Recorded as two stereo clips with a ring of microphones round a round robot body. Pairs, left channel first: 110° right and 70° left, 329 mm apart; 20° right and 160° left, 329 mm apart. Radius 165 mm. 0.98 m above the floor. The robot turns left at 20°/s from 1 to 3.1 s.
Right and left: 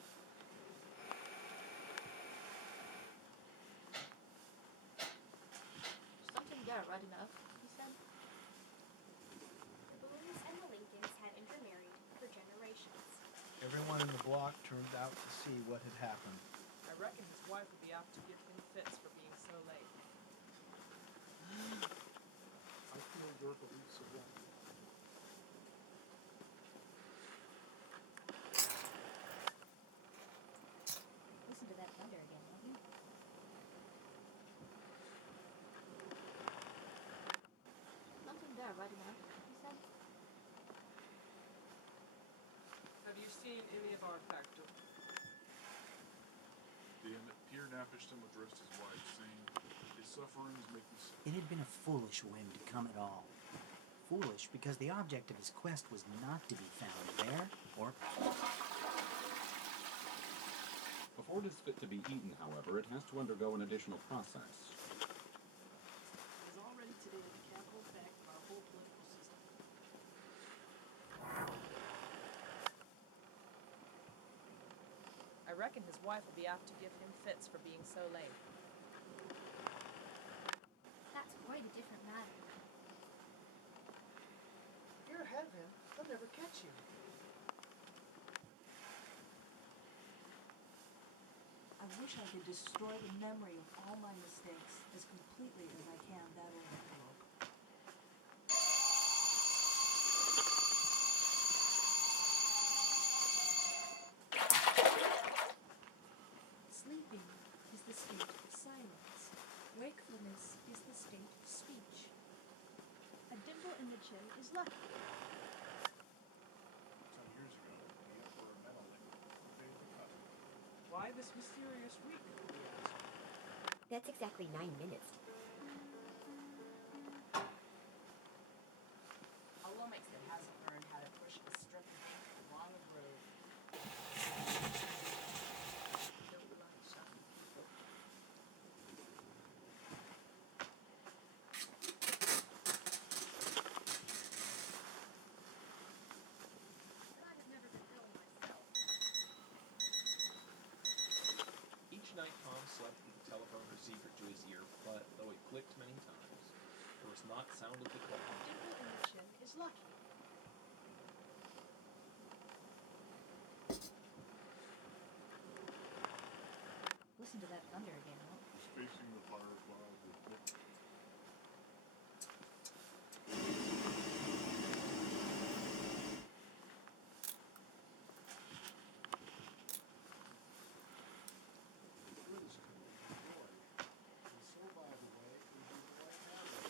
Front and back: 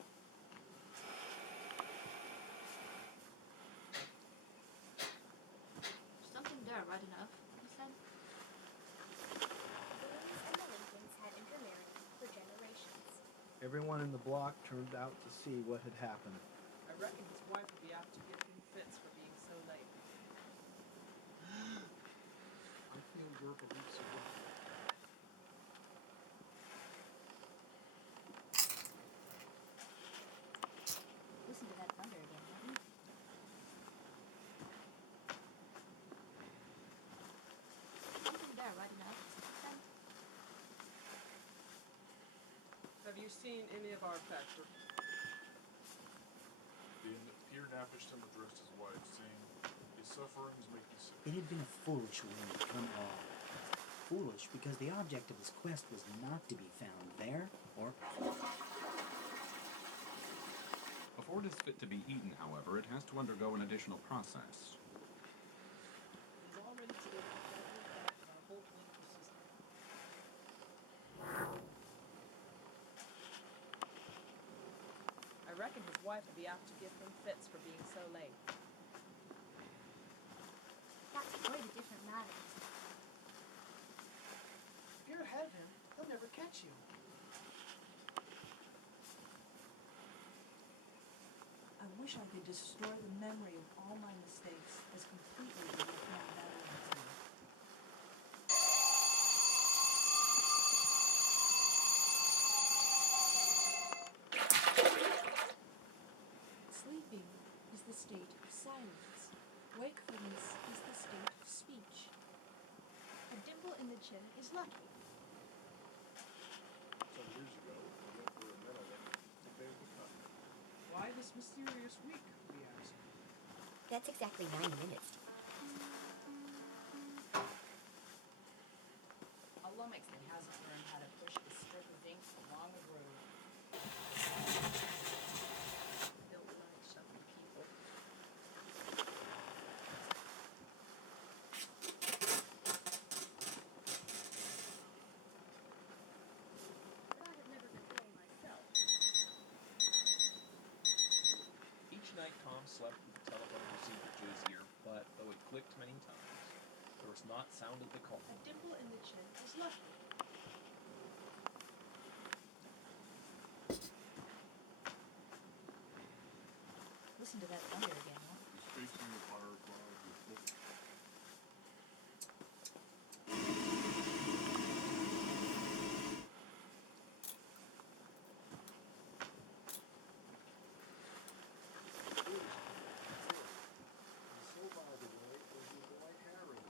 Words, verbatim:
Something there, right enough, he said. The Williams and the Lincolns had intermarried for generations. Everyone in the block turned out to see what had happened. I reckon his wife would be apt to give him fits for being so late. I can endure beliefs of life. Listen to that thunder again, Martin. Something there, right enough, he said. Have you seen any of our factor? Pierre Napishton addressed his wife, saying, his sufferings make you sick. It had been a foolish whim to come at all. Foolish because the object of his quest was not to be found there, or... Before it is fit to be eaten, however, it has to undergo an additional process. It is all ready to do with the effect on our whole political system. I reckon his wife would be apt to give him fits for being so late. That's quite a different matter. If you're ahead of him, he'll never catch you. I wish I could destroy the memory of all my mistakes as completely as I can that over to you. Sleeping is the state of silence. Wakefulness is the state of speech. A dimple in the chin is luck. Some years ago, we went for a mental limit. Why this mysterious week, we asked? That's exactly nine minutes. A lummox that hasn't learned how to push the strip of ink along the road. Shocking people. But I have never controlled myself. Each night Tom slept with the telephone receiver to his ear, but though it clicked many times, there was not sound of the call. A dimple in the chin is lucky. Listen to that thunder again. Facing the firefly with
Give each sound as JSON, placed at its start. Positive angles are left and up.
{"t": 3.9, "sound": "a whoosh", "azimuth_deg": -25, "distance_m": 0.8}
{"t": 6.2, "sound": "a woman speaking", "azimuth_deg": -75, "distance_m": 1.4}
{"t": 9.9, "sound": "a woman speaking", "azimuth_deg": -85, "distance_m": 1.5}
{"t": 13.6, "sound": "a man speaking", "azimuth_deg": -105, "distance_m": 0.6}
{"t": 16.9, "sound": "a woman speaking", "azimuth_deg": 100, "distance_m": 0.9}
{"t": 21.4, "sound": "a gasp", "azimuth_deg": 175, "distance_m": 0.9}
{"t": 22.9, "sound": "a man speaking", "azimuth_deg": -70, "distance_m": 1.3}
{"t": 28.5, "sound": "chewing", "azimuth_deg": 150, "distance_m": 1.0}
{"t": 31.5, "sound": "a woman speaking", "azimuth_deg": -85, "distance_m": 0.9}
{"t": 38.3, "sound": "a woman speaking", "azimuth_deg": 170, "distance_m": 0.6}
{"t": 43.0, "sound": "a woman speaking", "azimuth_deg": -145, "distance_m": 1.3}
{"t": 44.7, "sound": "a squeak", "azimuth_deg": 180, "distance_m": 0.9}
{"t": 47.0, "sound": "a man speaking", "azimuth_deg": -20, "distance_m": 1.5}
{"t": 51.2, "sound": "a man speaking", "azimuth_deg": 45, "distance_m": 0.6}
{"t": 58.0, "sound": "a toilet flushing", "azimuth_deg": 75, "distance_m": 0.6}
{"t": 61.2, "sound": "a man speaking", "azimuth_deg": -45, "distance_m": 0.8}
{"t": 66.4, "sound": "a man speaking", "azimuth_deg": 90, "distance_m": 1.4}
{"t": 71.0, "sound": "a whoosh", "azimuth_deg": -80, "distance_m": 1.6}
{"t": 75.5, "sound": "a woman speaking", "azimuth_deg": 65, "distance_m": 0.5}
{"t": 81.1, "sound": "a woman speaking", "azimuth_deg": -100, "distance_m": 1.4}
{"t": 85.0, "sound": "a man speaking", "azimuth_deg": -20, "distance_m": 1.4}
{"t": 91.8, "sound": "a woman speaking", "azimuth_deg": -85, "distance_m": 1.8}
{"t": 98.5, "sound": "an alarm", "azimuth_deg": -85, "distance_m": 1.6}
{"t": 104.3, "sound": "a splash", "azimuth_deg": -145, "distance_m": 0.5}
{"t": 106.7, "sound": "a woman speaking", "azimuth_deg": -140, "distance_m": 0.8}
{"t": 113.3, "sound": "a woman speaking", "azimuth_deg": -60, "distance_m": 0.8}
{"t": 117.1, "sound": "a man speaking", "azimuth_deg": -90, "distance_m": 1.0}
{"t": 120.9, "sound": "a woman speaking", "azimuth_deg": -85, "distance_m": 1.7}
{"t": 123.9, "sound": "a woman speaking", "azimuth_deg": 155, "distance_m": 0.7}
{"t": 125.3, "sound": "a piano", "azimuth_deg": -170, "distance_m": 0.8}
{"t": 127.3, "sound": "a door slam", "azimuth_deg": -140, "distance_m": 1.3}
{"t": 129.6, "sound": "a woman speaking", "azimuth_deg": -90, "distance_m": 1.7}
{"t": 133.7, "sound": "a bird", "azimuth_deg": -25, "distance_m": 0.7}
{"t": 136.2, "sound": "a woman speaking", "azimuth_deg": -65, "distance_m": 1.1}
{"t": 141.5, "sound": "tape being pulled", "azimuth_deg": 105, "distance_m": 0.6}
{"t": 147.2, "sound": "a woman speaking", "azimuth_deg": -95, "distance_m": 1.1}
{"t": 148.7, "sound": "an alarm clock", "azimuth_deg": 5, "distance_m": 0.8}
{"t": 151.9, "sound": "a man speaking", "azimuth_deg": 5, "distance_m": 0.8}
{"t": 158.3, "sound": "a woman speaking", "azimuth_deg": -150, "distance_m": 1.4}
{"t": 163.7, "sound": "writing", "azimuth_deg": -110, "distance_m": 1.3}
{"t": 167.2, "sound": "a woman speaking", "azimuth_deg": -25, "distance_m": 0.6}
{"t": 168.5, "sound": "a man speaking", "azimuth_deg": -105, "distance_m": 1.5}
{"t": 170.5, "sound": "scissors", "azimuth_deg": -150, "distance_m": 0.9}
{"t": 173.3, "sound": "boiling", "azimuth_deg": -65, "distance_m": 0.7}
{"t": 177.2, "sound": "a camera shutter", "azimuth_deg": 45, "distance_m": 0.5}
{"t": 182.2, "sound": "a man speaking", "azimuth_deg": -75, "distance_m": 1.6}